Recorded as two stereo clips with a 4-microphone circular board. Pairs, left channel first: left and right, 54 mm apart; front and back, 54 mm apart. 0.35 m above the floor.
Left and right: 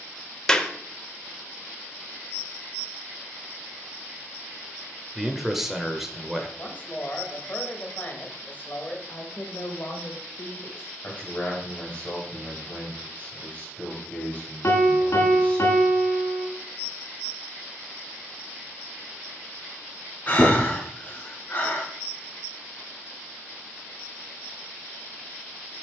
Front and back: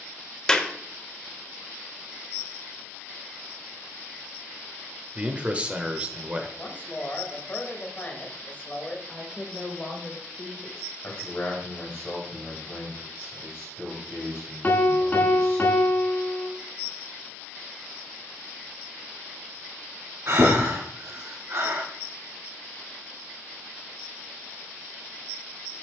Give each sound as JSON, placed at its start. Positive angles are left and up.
{"t": 0.5, "sound": "a clap", "azimuth_deg": 40, "distance_m": 0.7}
{"t": 5.2, "sound": "a man speaking", "azimuth_deg": -165, "distance_m": 0.8}
{"t": 6.6, "sound": "a man speaking", "azimuth_deg": 40, "distance_m": 1.4}
{"t": 9.1, "sound": "a woman speaking", "azimuth_deg": 70, "distance_m": 1.1}
{"t": 11.0, "sound": "a man speaking", "azimuth_deg": 30, "distance_m": 2.5}
{"t": 14.6, "sound": "a piano", "azimuth_deg": 55, "distance_m": 1.2}
{"t": 20.3, "sound": "breathing", "azimuth_deg": 145, "distance_m": 2.0}